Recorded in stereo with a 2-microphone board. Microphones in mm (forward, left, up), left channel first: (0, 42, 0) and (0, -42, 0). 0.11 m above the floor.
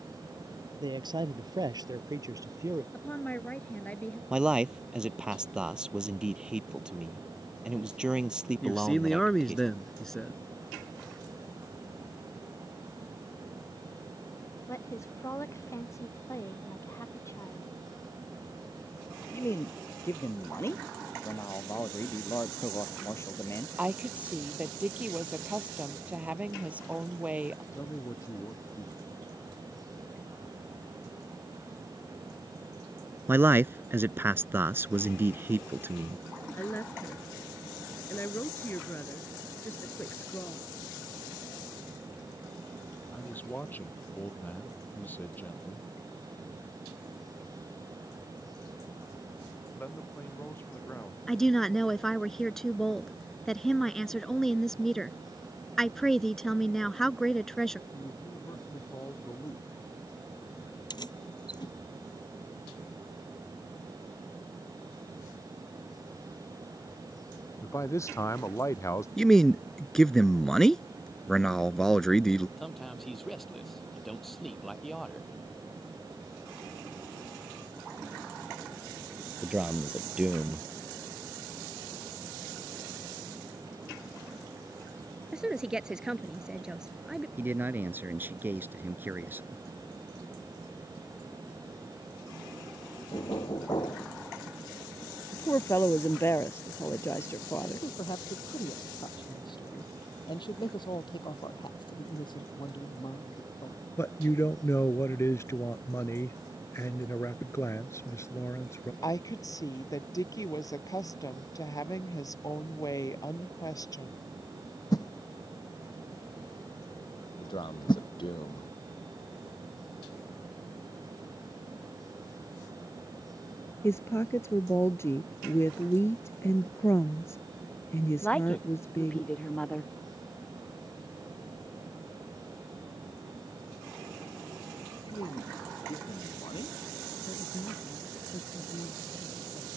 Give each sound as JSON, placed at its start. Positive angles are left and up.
{"t": 0.8, "sound": "a man speaking", "side_deg": -60}
{"t": 2.9, "sound": "a woman speaking", "side_deg": 20}
{"t": 4.3, "sound": "a man speaking", "side_deg": -10}
{"t": 8.6, "sound": "a man speaking", "side_deg": 5}
{"t": 14.7, "sound": "a woman speaking", "side_deg": 35}
{"t": 19.3, "sound": "a man speaking", "side_deg": 35}
{"t": 23.8, "sound": "a woman speaking", "side_deg": -15}
{"t": 27.7, "sound": "a man speaking", "side_deg": 40}
{"t": 33.3, "sound": "a man speaking", "side_deg": -30}
{"t": 36.6, "sound": "a woman speaking", "side_deg": 25}
{"t": 43.1, "sound": "a man speaking", "side_deg": 20}
{"t": 49.8, "sound": "a man speaking", "side_deg": 25}
{"t": 51.3, "sound": "a woman speaking", "side_deg": 5}
{"t": 57.9, "sound": "a man speaking", "side_deg": 45}
{"t": 60.9, "sound": "keys jangling", "side_deg": 60}
{"t": 67.6, "sound": "a man speaking", "side_deg": 35}
{"t": 69.2, "sound": "a man speaking", "side_deg": 5}
{"t": 72.6, "sound": "a man speaking", "side_deg": 5}
{"t": 79.4, "sound": "a man speaking", "side_deg": -10}
{"t": 85.3, "sound": "a woman speaking", "side_deg": -10}
{"t": 87.4, "sound": "a man speaking", "side_deg": -25}
{"t": 93.1, "sound": "knocking", "side_deg": 55}
{"t": 95.3, "sound": "a woman speaking", "side_deg": 30}
{"t": 97.7, "sound": "a man speaking", "side_deg": 65}
{"t": 104.0, "sound": "a man speaking", "side_deg": 35}
{"t": 109.0, "sound": "a woman speaking", "side_deg": 45}
{"t": 114.9, "sound": "a whoosh", "side_deg": 50}
{"t": 117.4, "sound": "a man speaking", "side_deg": 70}
{"t": 123.8, "sound": "a woman speaking", "side_deg": 30}
{"t": 128.2, "sound": "a woman speaking", "side_deg": 15}
{"t": 135.0, "sound": "a man speaking", "side_deg": 85}
{"t": 137.3, "sound": "a man speaking", "side_deg": 70}